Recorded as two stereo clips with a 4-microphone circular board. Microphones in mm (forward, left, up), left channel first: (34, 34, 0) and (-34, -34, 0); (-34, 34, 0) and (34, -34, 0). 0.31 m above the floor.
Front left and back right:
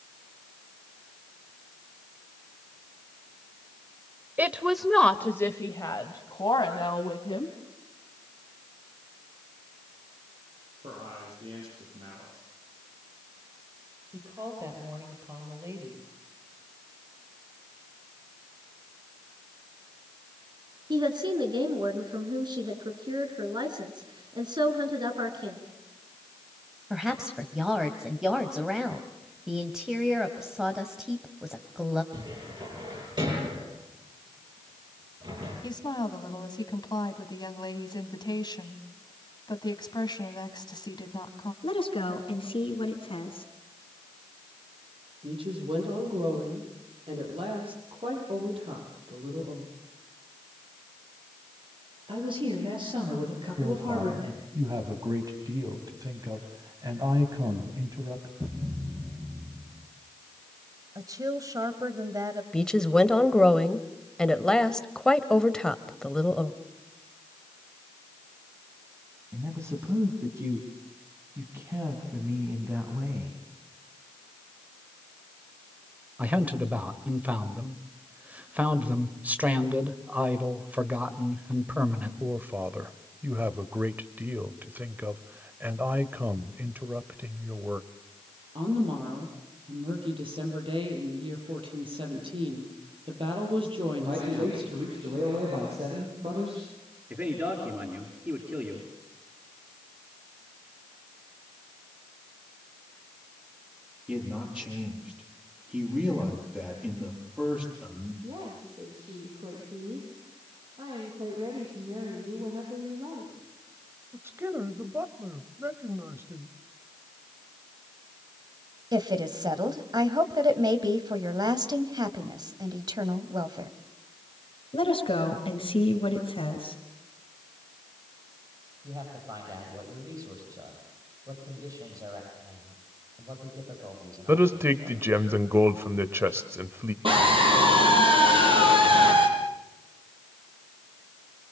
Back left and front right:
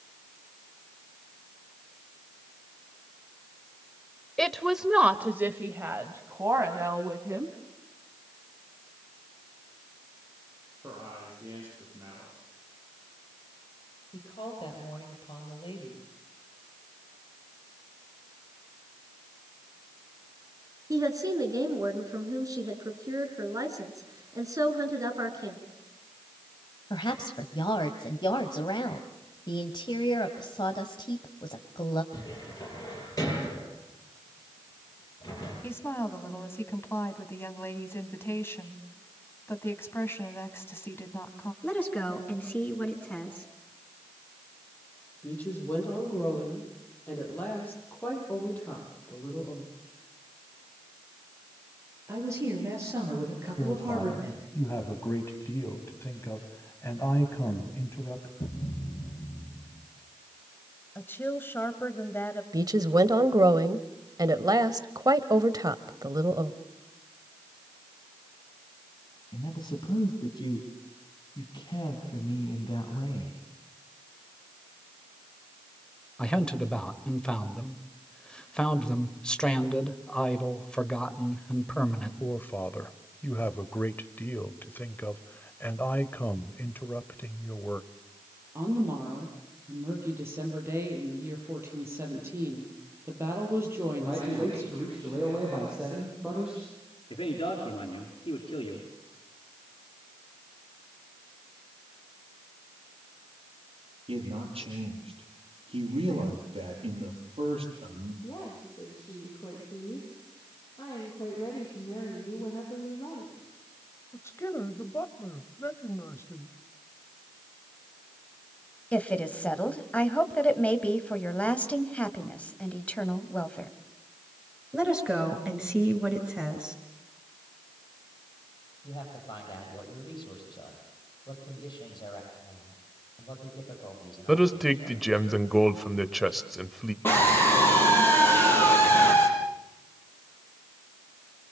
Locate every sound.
4.4 s a woman speaking: 150° right, 0.9 m; by 7.5 s 15° left, 2.5 m
10.8 s a man speaking: 110° right, 9 m
14.1 s a woman speaking: 165° left, 6 m
20.9 s a woman speaking: 100° right, 3.5 m
26.9 s a woman speaking: 145° left, 1.6 m
32.1 s a cupboard door: 170° right, 9 m
35.6 s a woman speaking: 75° left, 2.5 m
41.6 s a woman speaking: 65° left, 4 m
45.2 s a woman speaking: 150° right, 9 m
52.1 s a man speaking: 105° right, 9 m
53.6 s a man speaking: 170° right, 2.5 m
58.4 s a thud: 155° left, 3.5 m
61.0 s a woman speaking: 165° right, 1.3 m
62.5 s a woman speaking: 35° right, 1.2 m
69.3 s a man speaking: 165° left, 3 m
76.2 s a man speaking: 165° right, 1.4 m
82.2 s a man speaking: straight behind, 1.0 m
88.5 s a woman speaking: 110° right, 7.5 m
94.0 s a man speaking: 125° right, 9.5 m
97.1 s a man speaking: 165° left, 5 m
104.1 s a man speaking: 60° right, 9 m
108.2 s a woman speaking: 170° right, 10 m
114.1 s a man speaking: straight behind, 1.5 m
118.9 s a woman speaking: 155° right, 1.7 m
124.7 s a woman speaking: 35° left, 4 m
128.8 s a man speaking: 175° left, 9 m
134.3 s a man speaking: 135° right, 1.0 m
137.0 s a scream: 160° right, 8 m